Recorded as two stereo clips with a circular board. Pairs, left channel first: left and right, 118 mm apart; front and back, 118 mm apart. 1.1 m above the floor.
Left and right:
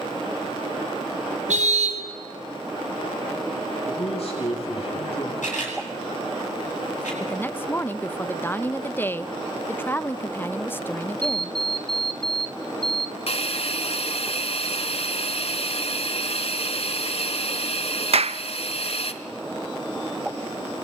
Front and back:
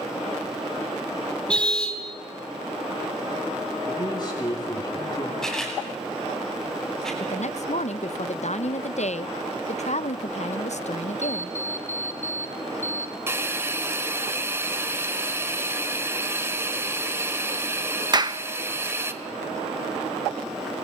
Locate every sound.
1.5 s a car horn: 85° right, 3 m
3.9 s a man speaking: 55° left, 7.5 m
5.4 s a camera shutter: 85° left, 9 m
7.2 s a woman speaking: 15° left, 0.7 m
11.2 s an alarm clock: 5° left, 1.0 m
13.3 s a hiss: 110° left, 1.3 m
18.1 s a clap: 125° right, 0.6 m